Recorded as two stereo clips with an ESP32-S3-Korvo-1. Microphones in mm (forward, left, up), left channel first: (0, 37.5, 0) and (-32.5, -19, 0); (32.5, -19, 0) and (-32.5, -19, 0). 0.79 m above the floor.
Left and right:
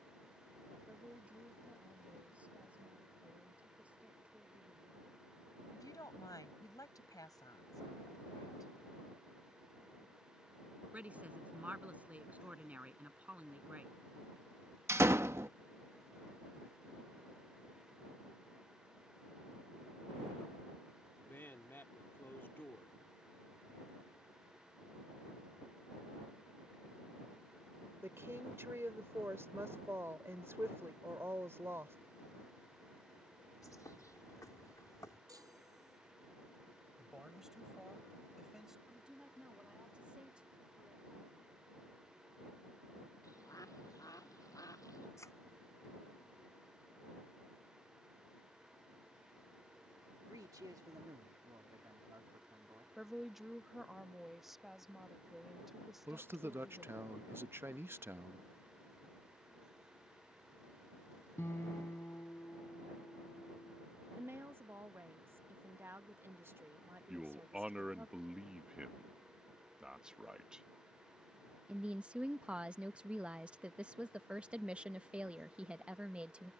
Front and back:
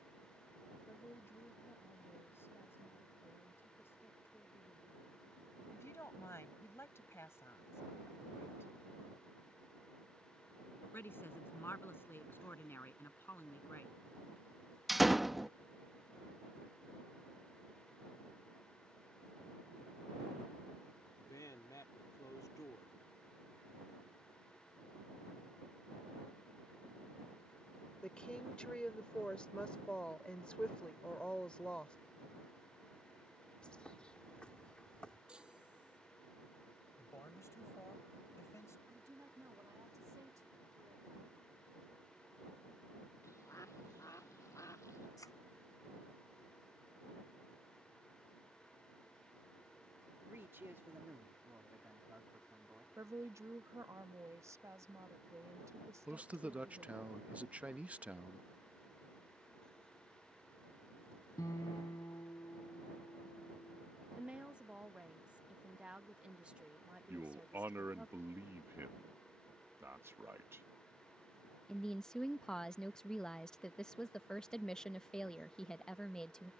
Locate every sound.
0.9 s a woman speaking: 50° right
5.7 s a woman speaking: 45° left
10.9 s a woman speaking: 55° right
14.9 s a door slam: 90° right
21.2 s a man speaking: 10° left
28.0 s a woman speaking: 75° right
33.6 s a bird: 75° left
35.3 s a chime: 105° right
37.0 s a man speaking: 40° right
38.9 s a woman speaking: 170° left
43.2 s a bird: 35° left
45.2 s a thud: 20° left
50.3 s a man speaking: 130° right
53.0 s a woman speaking: 155° left
56.1 s a man speaking: 125° right
61.4 s a guitar: 10° left
64.2 s a woman speaking: 120° right
67.1 s a man speaking: 170° left
71.7 s a woman speaking: 65° right